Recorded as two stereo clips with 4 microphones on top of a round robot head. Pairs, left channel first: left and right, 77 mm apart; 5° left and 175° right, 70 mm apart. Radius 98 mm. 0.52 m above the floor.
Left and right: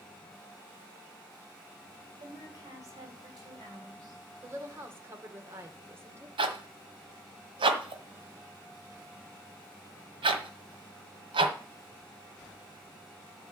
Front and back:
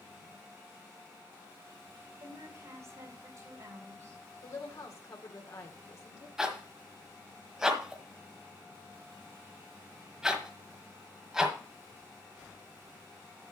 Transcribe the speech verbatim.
The nurse said for two hours. The little house covered with ice, isn't it?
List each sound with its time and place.
2.2 s a woman speaking: 130° right, 3.5 m
4.4 s a woman speaking: 35° right, 2 m
6.4 s a zipper: 90° right, 1.6 m